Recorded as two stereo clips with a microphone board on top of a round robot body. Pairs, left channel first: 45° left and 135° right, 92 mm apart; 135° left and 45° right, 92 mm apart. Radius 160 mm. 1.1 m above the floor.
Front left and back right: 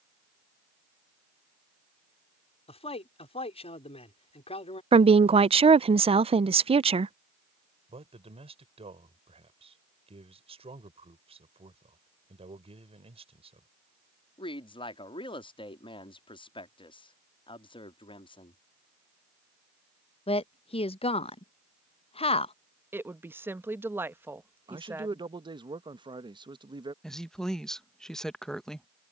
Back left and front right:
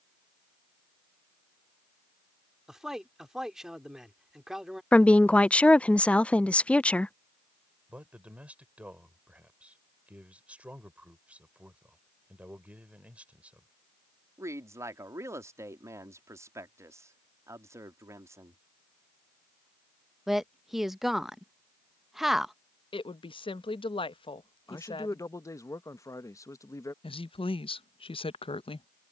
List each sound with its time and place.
2.7 s a man speaking: 40° left
4.9 s a woman speaking: 145° right
7.9 s a man speaking: 120° right
14.4 s a woman speaking: 15° left
20.3 s a woman speaking: 40° left
22.9 s a woman speaking: 160° left
24.7 s a man speaking: 170° right
27.0 s a woman speaking: 130° left